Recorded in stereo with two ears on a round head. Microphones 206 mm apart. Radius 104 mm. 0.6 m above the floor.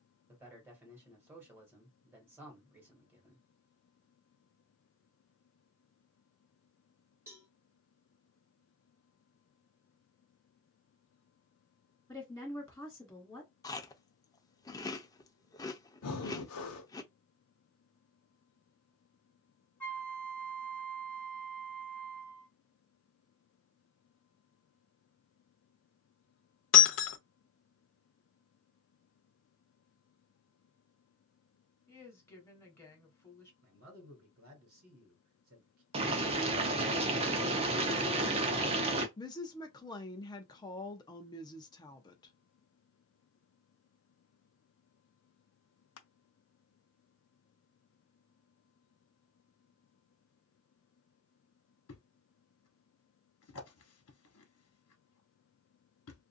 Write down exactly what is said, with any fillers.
the better definition of socialism than some recently given. But if none were possible, what? He is given a gang of foolish... My mother will be glad to see you, said the king. Missus McLean had called on Missus Talbot.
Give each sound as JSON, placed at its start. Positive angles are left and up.
{"t": 0.3, "sound": "a man speaking", "side_deg": -10, "distance_m": 1.6}
{"t": 7.3, "sound": "a cowbell", "side_deg": -10, "distance_m": 1.6}
{"t": 12.1, "sound": "a woman speaking", "side_deg": 10, "distance_m": 1.8}
{"t": 13.6, "sound": "chewing", "side_deg": 15, "distance_m": 0.5}
{"t": 16.0, "sound": "breathing", "side_deg": 70, "distance_m": 0.8}
{"t": 19.8, "sound": "a flute", "side_deg": 5, "distance_m": 1.0}
{"t": 26.7, "sound": "breaking glass", "side_deg": 55, "distance_m": 0.5}
{"t": 31.9, "sound": "a woman speaking", "side_deg": 10, "distance_m": 1.6}
{"t": 33.6, "sound": "a man speaking", "side_deg": -50, "distance_m": 1.7}
{"t": 35.9, "sound": "boiling", "side_deg": -25, "distance_m": 0.6}
{"t": 39.2, "sound": "a woman speaking", "side_deg": 20, "distance_m": 0.5}
{"t": 46.0, "sound": "crushing", "side_deg": 60, "distance_m": 0.6}
{"t": 51.9, "sound": "a thud", "side_deg": 70, "distance_m": 1.2}